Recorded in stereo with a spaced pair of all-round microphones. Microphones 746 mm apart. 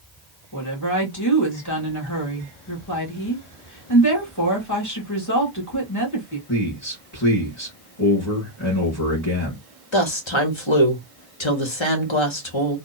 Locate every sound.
0.5 s a woman speaking: 25° left (ahead or behind), 2 m
6.5 s a man speaking: 25° left (ahead or behind), 2 m
9.9 s a woman speaking: 40° left (ahead or behind), 1.2 m